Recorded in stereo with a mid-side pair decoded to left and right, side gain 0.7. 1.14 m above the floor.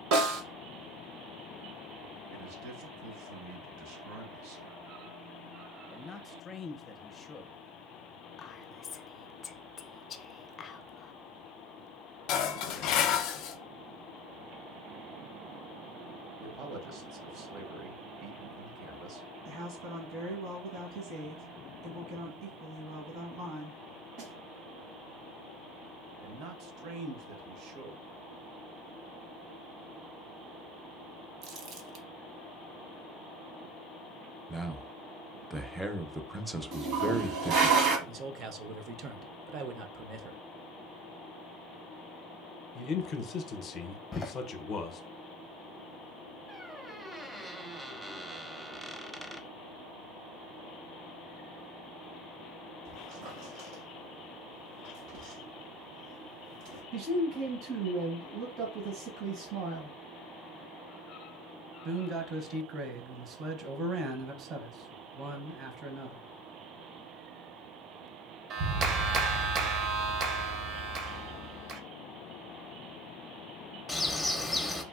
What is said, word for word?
It is difficult for me to describe it, sir. And not strange that he should. Are listening to D J Outlaw. The apologists of slavery beaten on the canvas. The house got on very well without his aid. It will get on equally well without mine. And not strange that he should. Now, the hair of the princess was very thick. Miss Oldcastle would have returned, but I would not permit her. The inconsistency, if such it was, He soon came to and looked up with a sickly smile. Boone got to a steep grade when the sledge overran the upsetters, one after another.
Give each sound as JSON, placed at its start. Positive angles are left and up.
{"t": 0.1, "sound": "a snare drum", "azimuth_deg": -65, "distance_m": 0.8}
{"t": 2.3, "sound": "a man speaking", "azimuth_deg": -70, "distance_m": 1.0}
{"t": 5.9, "sound": "a man speaking", "azimuth_deg": 25, "distance_m": 0.7}
{"t": 8.4, "sound": "whispering", "azimuth_deg": 30, "distance_m": 0.5}
{"t": 12.3, "sound": "dishes clattering", "azimuth_deg": 60, "distance_m": 0.5}
{"t": 16.4, "sound": "a man speaking", "azimuth_deg": -60, "distance_m": 0.8}
{"t": 19.4, "sound": "a woman speaking", "azimuth_deg": -65, "distance_m": 1.0}
{"t": 24.2, "sound": "a snare drum", "azimuth_deg": -70, "distance_m": 1.0}
{"t": 26.2, "sound": "a man speaking", "azimuth_deg": -65, "distance_m": 0.8}
{"t": 31.4, "sound": "crumpling", "azimuth_deg": -60, "distance_m": 0.9}
{"t": 34.5, "sound": "a man speaking", "azimuth_deg": -10, "distance_m": 0.5}
{"t": 36.7, "sound": "a toilet flushing", "azimuth_deg": -60, "distance_m": 0.9}
{"t": 38.1, "sound": "a man speaking", "azimuth_deg": -50, "distance_m": 0.5}
{"t": 42.8, "sound": "a man speaking", "azimuth_deg": 40, "distance_m": 0.6}
{"t": 44.1, "sound": "a door slam", "azimuth_deg": 20, "distance_m": 0.7}
{"t": 46.5, "sound": "a squeak", "azimuth_deg": -10, "distance_m": 0.6}
{"t": 52.9, "sound": "a squeak", "azimuth_deg": -65, "distance_m": 1.1}
{"t": 56.9, "sound": "a man speaking", "azimuth_deg": -60, "distance_m": 0.9}
{"t": 61.9, "sound": "a man speaking", "azimuth_deg": -45, "distance_m": 0.7}
{"t": 68.5, "sound": "a clap", "azimuth_deg": -50, "distance_m": 0.6}
{"t": 73.9, "sound": "a bird", "azimuth_deg": 0, "distance_m": 0.6}